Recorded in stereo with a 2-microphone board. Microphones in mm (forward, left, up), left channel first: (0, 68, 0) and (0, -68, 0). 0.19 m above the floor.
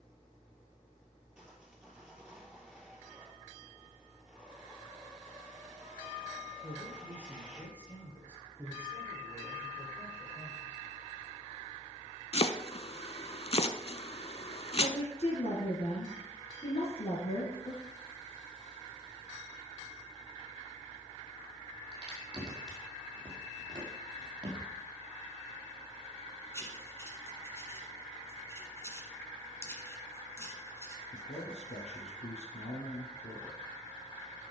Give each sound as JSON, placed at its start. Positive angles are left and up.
{"t": 1.4, "sound": "sawing", "side_deg": -5, "distance_m": 2.5}
{"t": 6.6, "sound": "a man speaking", "side_deg": -15, "distance_m": 4.0}
{"t": 12.3, "sound": "chopping", "side_deg": 50, "distance_m": 0.5}
{"t": 14.8, "sound": "a woman speaking", "side_deg": 50, "distance_m": 3.5}
{"t": 21.9, "sound": "a crack", "side_deg": -40, "distance_m": 4.0}
{"t": 26.5, "sound": "writing", "side_deg": 20, "distance_m": 1.2}
{"t": 31.1, "sound": "a man speaking", "side_deg": 60, "distance_m": 2.0}